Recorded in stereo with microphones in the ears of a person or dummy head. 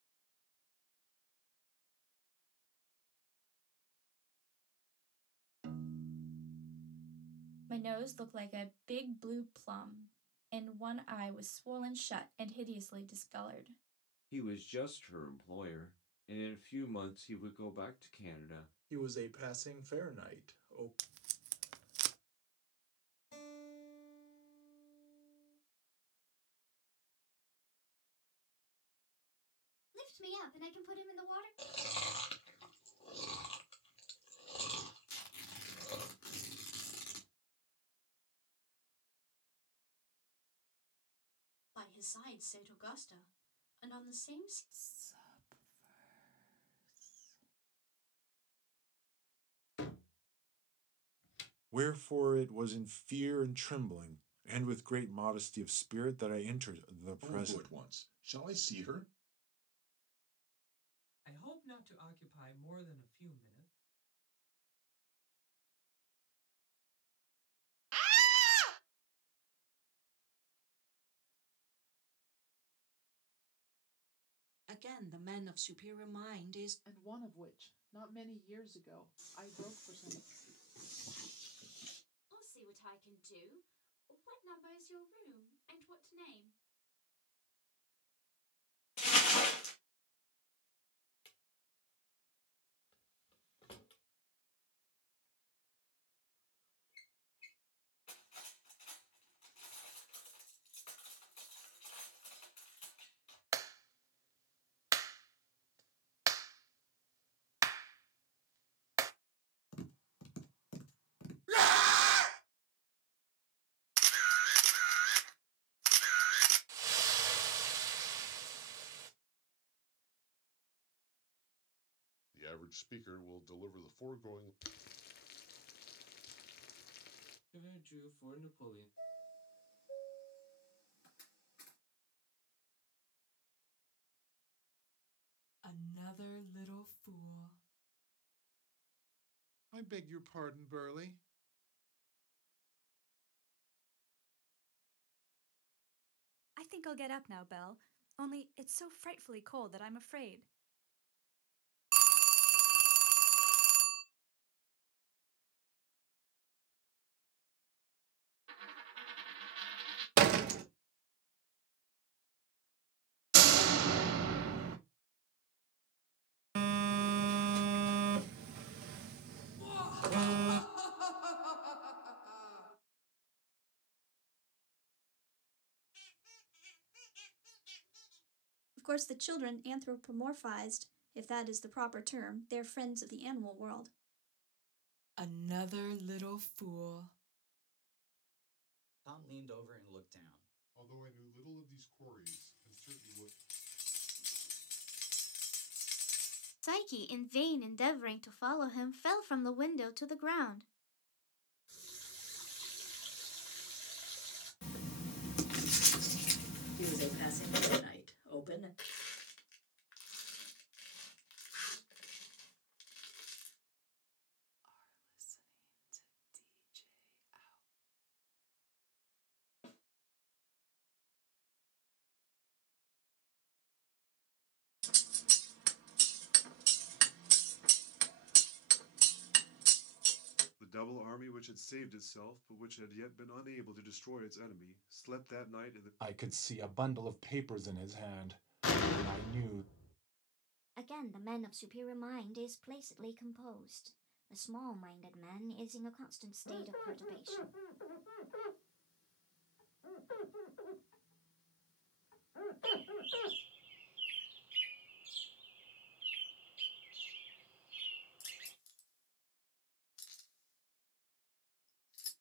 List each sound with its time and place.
5.6 s a piano: 65° right (ahead or behind), 0.6 m
7.7 s a woman speaking: 40° right (ahead or behind), 1.2 m
14.3 s a man speaking: 55° left (ahead or behind), 0.7 m
18.9 s a man speaking: 70° right (ahead or behind), 1.4 m
21.0 s tape being pulled: 60° right (ahead or behind), 0.5 m
23.3 s a guitar: 60° left (ahead or behind), 3.5 m
29.9 s a woman speaking: 70° left (ahead or behind), 3.5 m
31.6 s chewing: 35° left (ahead or behind), 1.0 m
35.1 s tearing paper: 55° left (ahead or behind), 1.9 m
41.8 s a woman speaking: 65° left (ahead or behind), 3.5 m
44.7 s whispering: 40° right (ahead or behind), 1.3 m
49.8 s a cupboard door: 65° left (ahead or behind), 0.9 m
51.7 s a man speaking: 35° right (ahead or behind), 0.6 m
57.2 s a man speaking: 85° right, 1.0 m
61.2 s a man speaking: 60° left (ahead or behind), 3.5 m
67.9 s a scream: 85° right, 0.5 m
74.7 s a woman speaking: 55° right (ahead or behind), 1.4 m
76.8 s a woman speaking: 15° left (ahead or behind), 0.9 m
79.2 s footsteps: 60° left (ahead or behind), 3 m; by 82.0 s 40° left (ahead or behind), 2.5 m
82.3 s a woman speaking: 65° left (ahead or behind), 3 m
89.0 s crumpling: 35° left (ahead or behind), 1.0 m
91.2 s a drawer: 30° left (ahead or behind), 1.3 m
98.1 s cutlery clinking: 40° left (ahead or behind), 2 m
103.5 s a clap: 20° right (ahead or behind), 0.6 m
109.7 s tapping: 85° left, 1.3 m
111.5 s a scream: 65° right (ahead or behind), 1.1 m
114.0 s a camera shutter: 65° right (ahead or behind), 0.7 m
116.7 s a splash: 20° right (ahead or behind), 0.9 m
122.3 s a man speaking: 20° left (ahead or behind), 0.5 m
124.6 s boiling: 50° left (ahead or behind), 0.6 m
127.5 s a man speaking: 45° left (ahead or behind), 2.5 m
129.0 s a chime: 55° left (ahead or behind), 3 m
135.6 s a woman speaking: 85° left, 2 m
139.7 s a man speaking: 70° right (ahead or behind), 0.8 m
146.6 s a woman speaking: 50° right (ahead or behind), 0.6 m
151.9 s a phone ringing: 50° right (ahead or behind), 0.6 m
158.5 s a dropped coin: 25° right (ahead or behind), 1.0 m
160.2 s a door slam: 40° right (ahead or behind), 0.8 m
163.3 s a door slam: 85° right, 1.5 m
166.6 s a phone buzzing: 45° right (ahead or behind), 0.8 m
169.6 s laughter: 80° left, 1.2 m
175.9 s a squeak: 65° left (ahead or behind), 3.5 m
178.8 s a woman speaking: 70° right (ahead or behind), 1.1 m
185.2 s a woman speaking: 75° right (ahead or behind), 1.0 m
189.1 s a man speaking: 70° right (ahead or behind), 1.6 m
190.8 s a man speaking: 60° left (ahead or behind), 3 m
192.3 s cutlery clinking: 35° left (ahead or behind), 0.5 m
196.6 s a woman speaking: 75° left (ahead or behind), 0.6 m
201.7 s a running tap: 35° left (ahead or behind), 1.5 m
204.6 s writing: 40° left (ahead or behind), 1.1 m
206.8 s a man speaking: 60° left (ahead or behind), 1.9 m
208.8 s crushing: 65° left (ahead or behind), 1.4 m
214.6 s whispering: 75° right (ahead or behind), 1.4 m
219.6 s a snare drum: 40° left (ahead or behind), 1.2 m
224.8 s scissors: 55° right (ahead or behind), 1.2 m
230.6 s a man speaking: 55° left (ahead or behind), 0.8 m
236.0 s a man speaking: 20° right (ahead or behind), 0.6 m
238.6 s an explosion: 70° left (ahead or behind), 0.9 m
240.8 s a woman speaking: centre (ahead or behind), 0.6 m
246.4 s a squeak: 60° left (ahead or behind), 1.0 m
252.6 s a bird: 10° right (ahead or behind), 0.6 m
258.2 s keys jangling: 65° left (ahead or behind), 1.1 m